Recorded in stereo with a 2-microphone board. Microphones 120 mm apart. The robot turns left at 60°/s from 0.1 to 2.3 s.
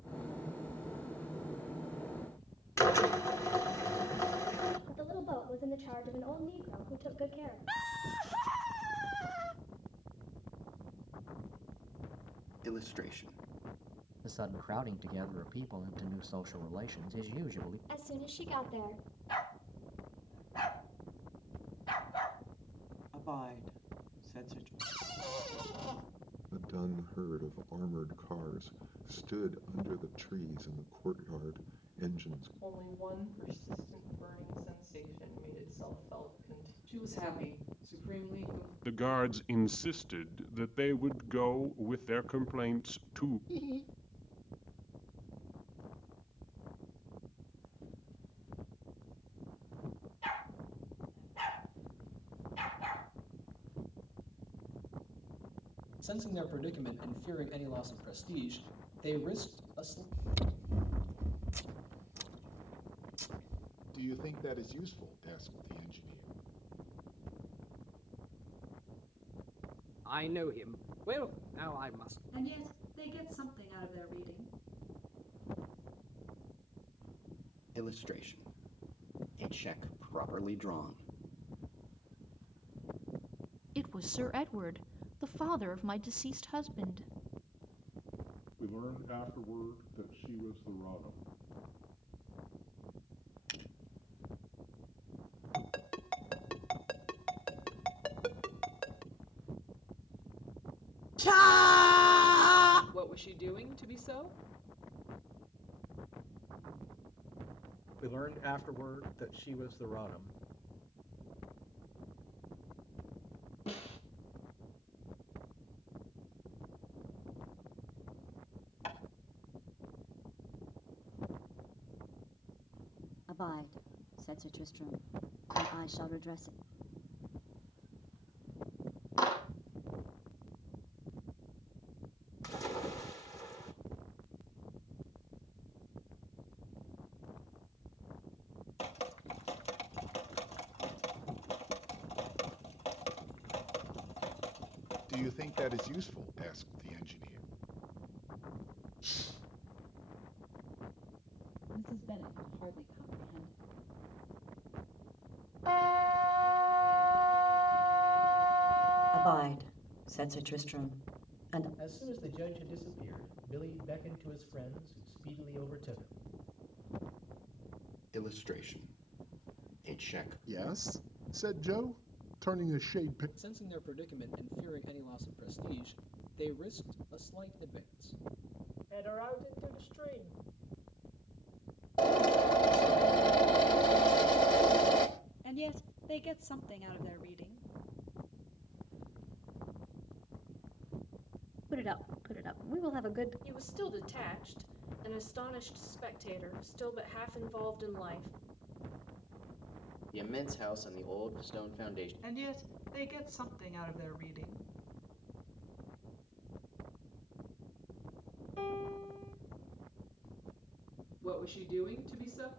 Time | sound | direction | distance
2.8 | a drill | 25° left (ahead or behind) | 1.3 m
4.9 | a woman speaking | 75° left (ahead or behind) | 3.5 m
7.7 | laughter | centre (ahead or behind) | 0.7 m
12.6 | a man speaking | 25° left (ahead or behind) | 1.7 m
14.2 | a man speaking | 35° right (ahead or behind) | 0.9 m
17.9 | a woman speaking | 50° left (ahead or behind) | 2.5 m
19.3 | a dog barking | 40° left (ahead or behind) | 2 m
23.1 | a woman speaking | 15° left (ahead or behind) | 2.0 m
24.8 | a cupboard door | 45° left (ahead or behind) | 3.5 m
26.5 | a man speaking | 20° right (ahead or behind) | 1.0 m
32.6 | a woman speaking | 70° left (ahead or behind) | 4 m
36.9 | a woman speaking | 65° left (ahead or behind) | 6 m
38.9 | a man speaking | 5° left (ahead or behind) | 0.5 m
43.5 | laughter | 45° left (ahead or behind) | 1.0 m
50.2 | a dog barking | 55° left (ahead or behind) | 5 m
56.0 | a man speaking | 45° left (ahead or behind) | 4.5 m
60.1 | chewing | 20° right (ahead or behind) | 1.0 m
63.9 | a man speaking | 45° left (ahead or behind) | 1.7 m
70.0 | a man speaking | 20° right (ahead or behind) | 0.7 m
72.3 | a woman speaking | 40° left (ahead or behind) | 9 m
77.8 | a man speaking | 65° left (ahead or behind) | 1.6 m
83.8 | a woman speaking | 5° right (ahead or behind) | 0.7 m
88.6 | a man speaking | 70° left (ahead or behind) | 1.8 m
93.5 | a finger snap | 35° left (ahead or behind) | 3.5 m
95.5 | a ringtone | 10° left (ahead or behind) | 1.0 m
101.2 | a scream | 40° left (ahead or behind) | 1.5 m
102.9 | a woman speaking | 45° left (ahead or behind) | 2.5 m
108.0 | a man speaking | 25° left (ahead or behind) | 1.3 m
113.7 | a snare drum | 60° left (ahead or behind) | 3 m
118.8 | tapping | 65° left (ahead or behind) | 2.5 m
123.3 | a woman speaking | 35° left (ahead or behind) | 0.8 m
125.5 | a clap | 30° left (ahead or behind) | 6 m
132.4 | a splash | 30° left (ahead or behind) | 2.0 m
138.8 | dripping | 60° left (ahead or behind) | 1.4 m
145.1 | a man speaking | 5° left (ahead or behind) | 1.1 m
149.0 | a hiss | 65° left (ahead or behind) | 7.5 m
151.7 | a woman speaking | 55° left (ahead or behind) | 1.8 m
155.7 | a trumpet | 35° right (ahead or behind) | 1.6 m
159.1 | a woman speaking | 20° left (ahead or behind) | 2 m
161.8 | a man speaking | 45° left (ahead or behind) | 4 m
168.1 | a man speaking | 70° left (ahead or behind) | 3 m
170.5 | a man speaking | 30° right (ahead or behind) | 0.6 m
173.4 | a man speaking | 50° left (ahead or behind) | 1.2 m
178.9 | a woman speaking | 45° left (ahead or behind) | 3.5 m
182.0 | a drill | 40° left (ahead or behind) | 2.5 m
185.4 | a woman speaking | 60° left (ahead or behind) | 1.5 m
191.7 | a woman speaking | 5° right (ahead or behind) | 1.3 m
193.4 | a woman speaking | 55° left (ahead or behind) | 3.5 m
200.1 | a man speaking | 45° left (ahead or behind) | 2.5 m
202.2 | a woman speaking | 30° left (ahead or behind) | 3 m
208.6 | a piano | 55° left (ahead or behind) | 3.5 m
211.2 | a woman speaking | 40° left (ahead or behind) | 10 m